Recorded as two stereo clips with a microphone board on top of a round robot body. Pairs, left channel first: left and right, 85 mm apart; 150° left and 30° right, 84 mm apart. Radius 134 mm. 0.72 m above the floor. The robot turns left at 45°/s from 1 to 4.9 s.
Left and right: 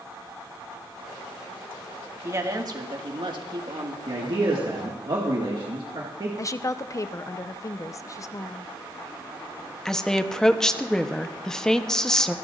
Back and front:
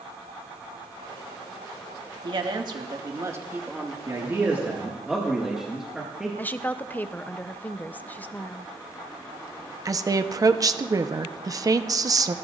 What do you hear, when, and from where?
2.2 s a woman speaking: 35° right, 1.9 m; by 4.0 s 115° right, 1.9 m
4.1 s a man speaking: 75° right, 2 m; by 6.3 s 115° right, 2 m
6.4 s a woman speaking: 90° left, 0.8 m
9.8 s a woman speaking: 10° left, 1.0 m